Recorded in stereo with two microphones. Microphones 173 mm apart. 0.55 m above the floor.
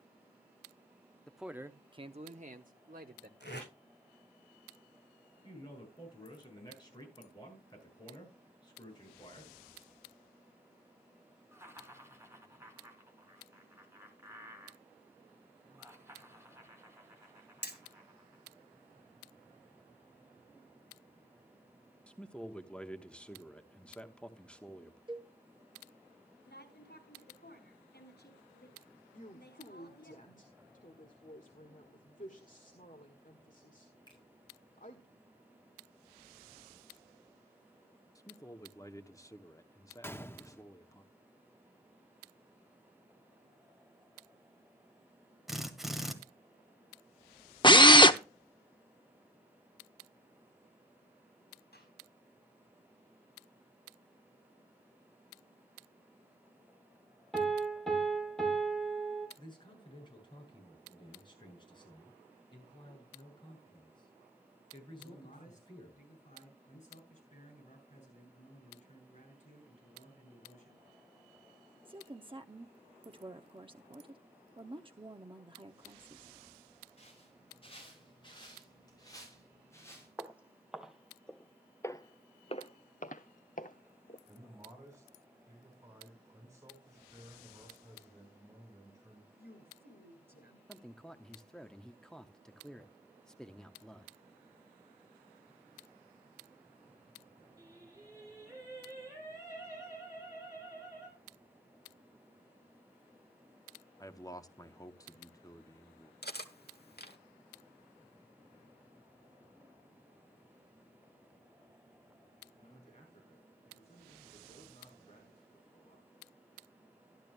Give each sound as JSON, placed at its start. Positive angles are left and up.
{"t": 1.3, "sound": "a man speaking", "side_deg": 5, "distance_m": 0.7}
{"t": 3.4, "sound": "tape being pulled", "side_deg": 80, "distance_m": 9.5}
{"t": 5.4, "sound": "a man speaking", "side_deg": 25, "distance_m": 9.5}
{"t": 11.5, "sound": "laughter", "side_deg": -15, "distance_m": 5.5}
{"t": 17.6, "sound": "hammering", "side_deg": 65, "distance_m": 2.5}
{"t": 22.1, "sound": "a man speaking", "side_deg": 5, "distance_m": 1.1}
{"t": 25.1, "sound": "a cowbell", "side_deg": -30, "distance_m": 1.2}
{"t": 26.5, "sound": "a woman speaking", "side_deg": 70, "distance_m": 5.0}
{"t": 29.1, "sound": "a woman speaking", "side_deg": 50, "distance_m": 1.5}
{"t": 34.1, "sound": "a finger snap", "side_deg": 25, "distance_m": 7.5}
{"t": 38.1, "sound": "a man speaking", "side_deg": 20, "distance_m": 0.9}
{"t": 40.0, "sound": "a gunshot", "side_deg": 15, "distance_m": 1.2}
{"t": 45.5, "sound": "a drill", "side_deg": 0, "distance_m": 1.7}
{"t": 47.6, "sound": "a drill", "side_deg": 25, "distance_m": 0.7}
{"t": 51.7, "sound": "a gunshot", "side_deg": 70, "distance_m": 5.0}
{"t": 57.3, "sound": "a piano", "side_deg": 0, "distance_m": 4.0}
{"t": 59.4, "sound": "a man speaking", "side_deg": 25, "distance_m": 7.5}
{"t": 65.0, "sound": "a man speaking", "side_deg": 45, "distance_m": 8.0}
{"t": 71.8, "sound": "a woman speaking", "side_deg": -30, "distance_m": 0.7}
{"t": 77.0, "sound": "footsteps", "side_deg": 35, "distance_m": 6.0}
{"t": 80.2, "sound": "footsteps", "side_deg": -10, "distance_m": 1.4}
{"t": 84.3, "sound": "a man speaking", "side_deg": -15, "distance_m": 5.0}
{"t": 89.4, "sound": "a woman speaking", "side_deg": 70, "distance_m": 3.5}
{"t": 90.7, "sound": "a man speaking", "side_deg": 5, "distance_m": 0.8}
{"t": 97.6, "sound": "singing", "side_deg": -20, "distance_m": 9.0}
{"t": 104.0, "sound": "a man speaking", "side_deg": 20, "distance_m": 0.9}
{"t": 106.2, "sound": "cutlery clinking", "side_deg": 70, "distance_m": 1.2}
{"t": 112.5, "sound": "a man speaking", "side_deg": 35, "distance_m": 5.5}